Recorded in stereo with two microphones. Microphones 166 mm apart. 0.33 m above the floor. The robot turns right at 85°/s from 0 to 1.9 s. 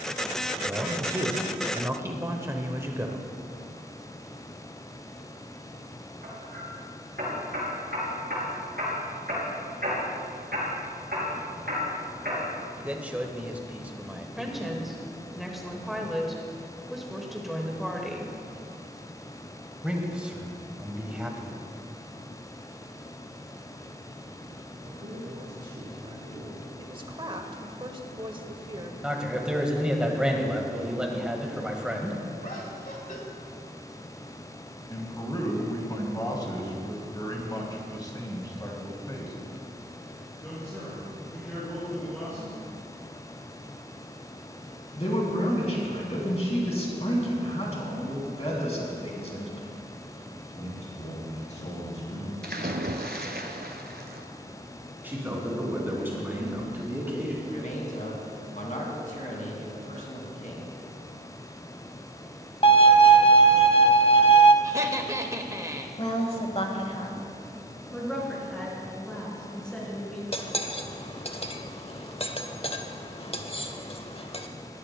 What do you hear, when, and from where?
0.6 s a man speaking: 15° right (ahead or behind), 0.9 m
6.2 s hammering: 65° right (ahead or behind), 3.5 m
12.8 s a man speaking: 10° right (ahead or behind), 1.0 m
14.4 s a woman speaking: centre (ahead or behind), 1.4 m
19.8 s a man speaking: 5° right (ahead or behind), 1.4 m
24.8 s a man speaking: 55° right (ahead or behind), 4.5 m
26.8 s a woman speaking: 30° right (ahead or behind), 1.0 m
29.0 s a man speaking: 5° right (ahead or behind), 1.6 m
32.4 s laughter: 60° left (ahead or behind), 2.5 m
34.9 s a man speaking: 25° left (ahead or behind), 1.8 m
40.4 s a man speaking: 15° left (ahead or behind), 4 m
45.0 s a man speaking: 40° left (ahead or behind), 2.5 m
50.5 s a man speaking: 45° left (ahead or behind), 5 m
52.4 s a splash: 75° right (ahead or behind), 0.9 m
55.0 s a man speaking: 10° right (ahead or behind), 3.5 m
57.5 s a man speaking: 50° left (ahead or behind), 2.5 m
62.6 s a violin: 35° left (ahead or behind), 0.6 m
64.6 s laughter: 20° right (ahead or behind), 0.9 m
66.0 s a woman speaking: 40° left (ahead or behind), 1.6 m
67.9 s a woman speaking: 5° left (ahead or behind), 3 m
70.3 s cutlery clinking: 35° left (ahead or behind), 0.8 m